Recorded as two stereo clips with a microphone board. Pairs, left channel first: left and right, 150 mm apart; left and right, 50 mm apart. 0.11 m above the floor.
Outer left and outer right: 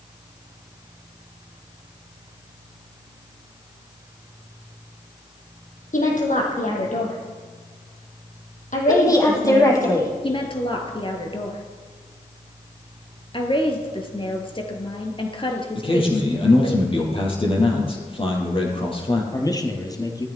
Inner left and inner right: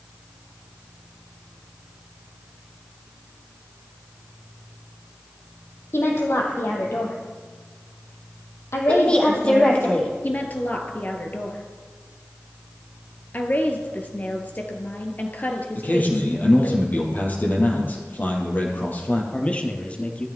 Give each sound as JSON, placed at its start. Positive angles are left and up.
{"t": 5.9, "sound": "a woman speaking", "side_deg": 60, "distance_m": 4.0}
{"t": 8.9, "sound": "a woman speaking", "side_deg": 25, "distance_m": 3.5}
{"t": 10.2, "sound": "a woman speaking", "side_deg": 35, "distance_m": 2.5}
{"t": 15.8, "sound": "a man speaking", "side_deg": 40, "distance_m": 3.5}
{"t": 19.3, "sound": "a man speaking", "side_deg": 25, "distance_m": 2.0}